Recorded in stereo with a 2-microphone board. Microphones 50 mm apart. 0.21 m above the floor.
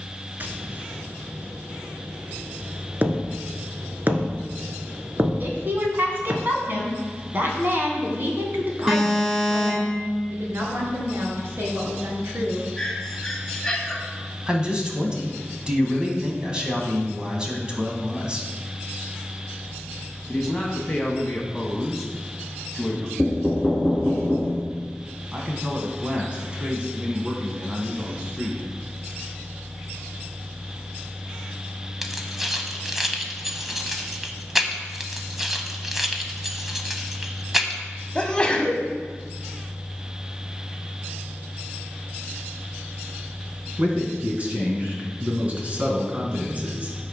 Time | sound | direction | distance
0.4 | tapping | 40° right (ahead or behind) | 1.0 m
5.4 | a woman speaking | 45° right (ahead or behind) | 2 m
8.9 | an alarm | 10° right (ahead or behind) | 3 m
10.3 | a woman speaking | 50° right (ahead or behind) | 2.5 m
12.8 | breathing | 10° left (ahead or behind) | 1.6 m
14.5 | a man speaking | 20° right (ahead or behind) | 1.7 m
20.3 | a man speaking | centre (ahead or behind) | 1.3 m
23.2 | knocking | 5° right (ahead or behind) | 1.8 m
25.3 | a man speaking | 25° right (ahead or behind) | 1.4 m
32.0 | keys jangling | 5° right (ahead or behind) | 0.8 m
38.1 | a sneeze | 20° left (ahead or behind) | 1.4 m
43.8 | a man speaking | 30° right (ahead or behind) | 2 m